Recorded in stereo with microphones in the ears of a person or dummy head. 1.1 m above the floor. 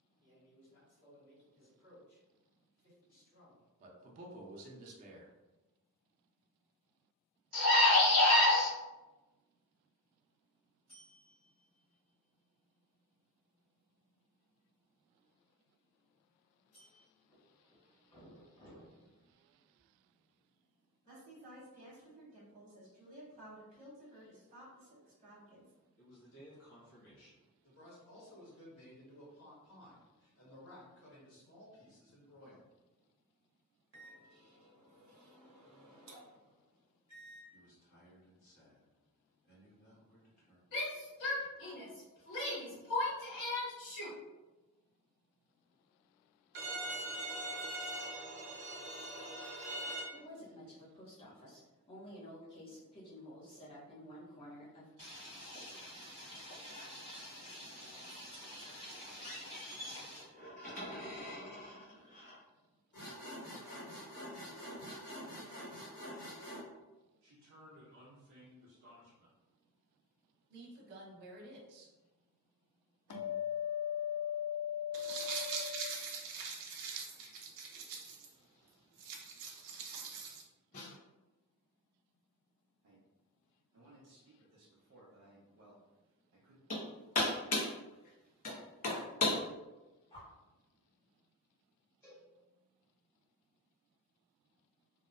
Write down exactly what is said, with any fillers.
The enemy was not slow in making his approach, fifty strong. But Popopo was in despair. Leslie's eyes danced with her dimples as Julia Cloud appealed to her as thoughtless and extravagant. It was the day of confirmation. The breast also was good made into a pot pie, and the rack cut into small pieces and broiled. He was tired and sad, and knew not where to turn. Mister Enos, please point and shoot! It wasn't much of a post office, only an old case of pigeonholes set up in one corner of... Leave the gun where it is. I, I wanted to speak of this before, but I, well, I couldn't.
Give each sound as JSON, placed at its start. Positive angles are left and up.
{"t": 0.2, "sound": "a man speaking", "side_deg": 70, "distance_m": 1.6}
{"t": 3.8, "sound": "a man speaking", "side_deg": -40, "distance_m": 0.6}
{"t": 7.5, "sound": "a scream", "side_deg": 85, "distance_m": 1.2}
{"t": 10.9, "sound": "a bell", "side_deg": 30, "distance_m": 1.2}
{"t": 17.3, "sound": "a thud", "side_deg": 35, "distance_m": 1.7}
{"t": 21.1, "sound": "a woman speaking", "side_deg": -45, "distance_m": 1.0}
{"t": 26.0, "sound": "a man speaking", "side_deg": 80, "distance_m": 1.0}
{"t": 27.6, "sound": "a man speaking", "side_deg": 70, "distance_m": 1.3}
{"t": 33.9, "sound": "a microwave", "side_deg": -80, "distance_m": 0.8}
{"t": 37.5, "sound": "a man speaking", "side_deg": 50, "distance_m": 1.1}
{"t": 40.7, "sound": "a shout", "side_deg": 65, "distance_m": 1.1}
{"t": 46.5, "sound": "a violin", "side_deg": -65, "distance_m": 0.9}
{"t": 50.1, "sound": "a woman speaking", "side_deg": 30, "distance_m": 0.8}
{"t": 55.0, "sound": "boiling", "side_deg": 30, "distance_m": 1.9}
{"t": 59.2, "sound": "a squeak", "side_deg": 45, "distance_m": 1.1}
{"t": 62.9, "sound": "sawing", "side_deg": 45, "distance_m": 1.6}
{"t": 67.2, "sound": "a man speaking", "side_deg": -55, "distance_m": 0.8}
{"t": 70.5, "sound": "a woman speaking", "side_deg": -55, "distance_m": 0.8}
{"t": 73.1, "sound": "a guitar", "side_deg": 80, "distance_m": 0.5}
{"t": 74.9, "sound": "crumpling", "side_deg": -70, "distance_m": 0.6}
{"t": 80.7, "sound": "a snare drum", "side_deg": 40, "distance_m": 0.5}
{"t": 82.8, "sound": "a man speaking", "side_deg": -55, "distance_m": 0.5}
{"t": 86.7, "sound": "hammering", "side_deg": 45, "distance_m": 0.6}
{"t": 90.1, "sound": "a whoosh", "side_deg": 30, "distance_m": 1.5}
{"t": 92.0, "sound": "a cowbell", "side_deg": 15, "distance_m": 1.2}